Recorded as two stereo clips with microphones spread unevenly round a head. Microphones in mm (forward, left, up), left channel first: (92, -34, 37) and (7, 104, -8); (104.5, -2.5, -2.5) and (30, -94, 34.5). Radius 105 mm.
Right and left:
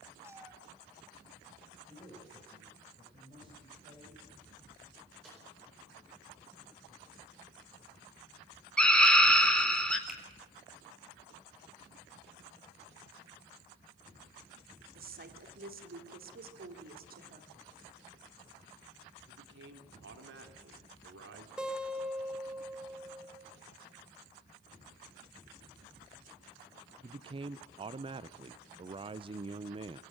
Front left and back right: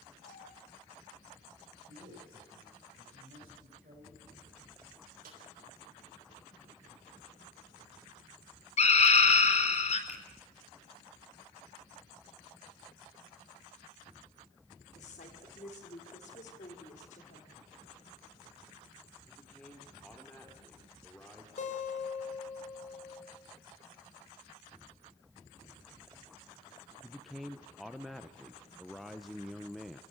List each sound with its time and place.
0.2 s a cat meowing: 45° left, 2.5 m
1.9 s a man speaking: 175° right, 5 m
5.2 s a snare drum: 150° right, 4.5 m
8.8 s a scream: 30° left, 4 m
10.1 s a finger snap: 35° left, 6.5 m
14.9 s a woman speaking: 95° left, 2.5 m
19.3 s a man speaking: 135° left, 2.5 m
21.6 s a guitar: 35° left, 4.5 m
27.0 s a man speaking: 125° left, 0.5 m